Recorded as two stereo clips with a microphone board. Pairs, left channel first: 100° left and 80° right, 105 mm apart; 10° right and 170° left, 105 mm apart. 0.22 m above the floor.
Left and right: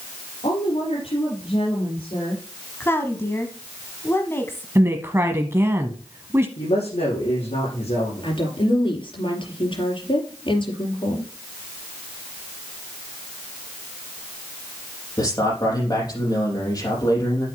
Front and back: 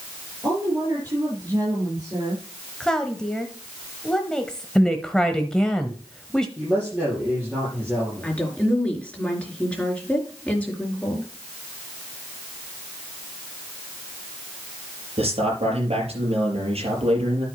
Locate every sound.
0.4 s a woman speaking: 120° left, 5 m
2.8 s a woman speaking: 65° left, 1.1 m
4.8 s a woman speaking: 90° right, 1.0 m
6.6 s a woman speaking: 95° left, 6 m
8.2 s a woman speaking: 70° left, 4.5 m
15.2 s a man speaking: 150° left, 5.5 m